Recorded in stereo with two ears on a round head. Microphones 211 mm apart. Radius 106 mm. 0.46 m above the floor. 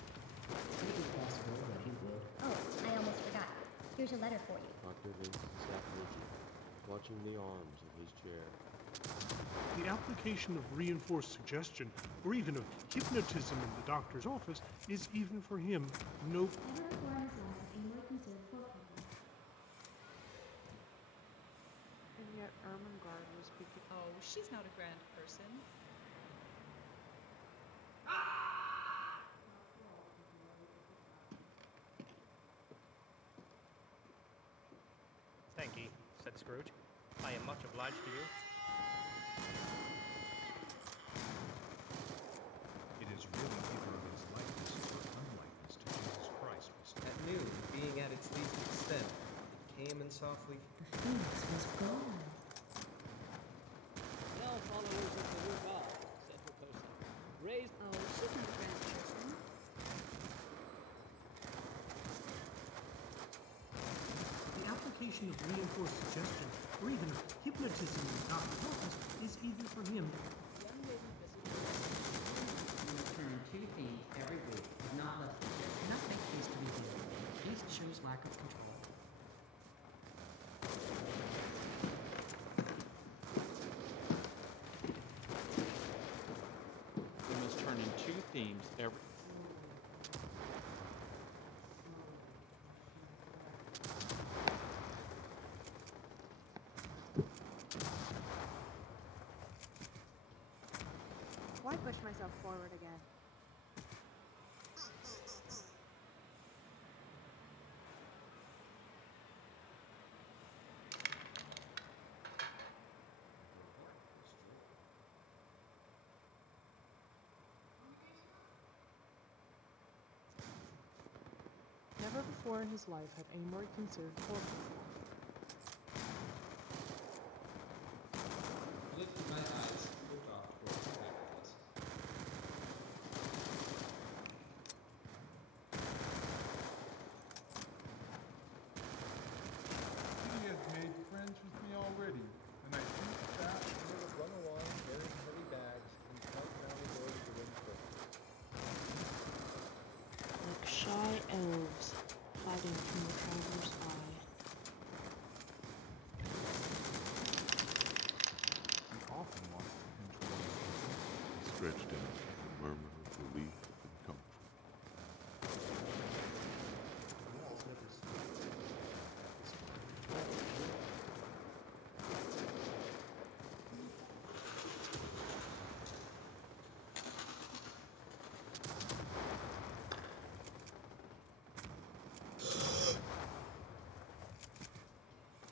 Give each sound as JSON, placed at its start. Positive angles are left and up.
{"t": 0.8, "sound": "a man speaking", "side_deg": 50, "distance_m": 8.0}
{"t": 2.4, "sound": "a woman speaking", "side_deg": 45, "distance_m": 2.5}
{"t": 4.8, "sound": "a man speaking", "side_deg": -20, "distance_m": 0.9}
{"t": 9.8, "sound": "a man speaking", "side_deg": 0, "distance_m": 0.9}
{"t": 16.6, "sound": "a woman speaking", "side_deg": 35, "distance_m": 6.0}
{"t": 22.2, "sound": "a woman speaking", "side_deg": 15, "distance_m": 1.4}
{"t": 23.9, "sound": "a woman speaking", "side_deg": 40, "distance_m": 2.0}
{"t": 28.1, "sound": "a scream", "side_deg": -80, "distance_m": 4.5}
{"t": 29.4, "sound": "a woman speaking", "side_deg": 40, "distance_m": 6.5}
{"t": 31.3, "sound": "footsteps", "side_deg": -60, "distance_m": 0.8}
{"t": 35.6, "sound": "a man speaking", "side_deg": 0, "distance_m": 1.3}
{"t": 37.8, "sound": "a blender", "side_deg": -60, "distance_m": 6.5}
{"t": 43.0, "sound": "a man speaking", "side_deg": 55, "distance_m": 2.5}
{"t": 47.0, "sound": "a man speaking", "side_deg": 40, "distance_m": 2.0}
{"t": 50.8, "sound": "a woman speaking", "side_deg": -50, "distance_m": 6.0}
{"t": 54.3, "sound": "a man speaking", "side_deg": -30, "distance_m": 0.8}
{"t": 57.8, "sound": "a woman speaking", "side_deg": -40, "distance_m": 1.3}
{"t": 64.5, "sound": "a man speaking", "side_deg": 15, "distance_m": 5.0}
{"t": 70.5, "sound": "a woman speaking", "side_deg": 45, "distance_m": 1.9}
{"t": 72.8, "sound": "a woman speaking", "side_deg": 35, "distance_m": 6.5}
{"t": 75.8, "sound": "a man speaking", "side_deg": -65, "distance_m": 3.0}
{"t": 81.8, "sound": "footsteps", "side_deg": 35, "distance_m": 3.0}
{"t": 87.3, "sound": "a woman speaking", "side_deg": 25, "distance_m": 1.2}
{"t": 89.1, "sound": "a woman speaking", "side_deg": -60, "distance_m": 9.5}
{"t": 94.5, "sound": "chopping", "side_deg": -15, "distance_m": 0.5}
{"t": 101.6, "sound": "a woman speaking", "side_deg": -15, "distance_m": 1.1}
{"t": 104.8, "sound": "laughter", "side_deg": -15, "distance_m": 1.1}
{"t": 110.9, "sound": "crushing", "side_deg": -45, "distance_m": 1.8}
{"t": 113.4, "sound": "a man speaking", "side_deg": 80, "distance_m": 6.0}
{"t": 117.8, "sound": "a woman speaking", "side_deg": -85, "distance_m": 10.0}
{"t": 122.0, "sound": "a woman speaking", "side_deg": -15, "distance_m": 1.2}
{"t": 128.9, "sound": "a man speaking", "side_deg": 60, "distance_m": 9.5}
{"t": 134.2, "sound": "a finger snap", "side_deg": -20, "distance_m": 1.1}
{"t": 140.2, "sound": "a man speaking", "side_deg": 45, "distance_m": 3.0}
{"t": 143.8, "sound": "a man speaking", "side_deg": 30, "distance_m": 1.6}
{"t": 150.4, "sound": "a woman speaking", "side_deg": 30, "distance_m": 0.9}
{"t": 156.1, "sound": "ticking", "side_deg": -30, "distance_m": 0.9}
{"t": 158.9, "sound": "a man speaking", "side_deg": -15, "distance_m": 1.4}
{"t": 161.3, "sound": "a man speaking", "side_deg": -5, "distance_m": 0.7}
{"t": 167.3, "sound": "a man speaking", "side_deg": -15, "distance_m": 7.5}
{"t": 173.7, "sound": "a bird", "side_deg": 55, "distance_m": 9.0}
{"t": 179.9, "sound": "a clap", "side_deg": -15, "distance_m": 4.5}
{"t": 182.4, "sound": "breathing", "side_deg": -50, "distance_m": 0.6}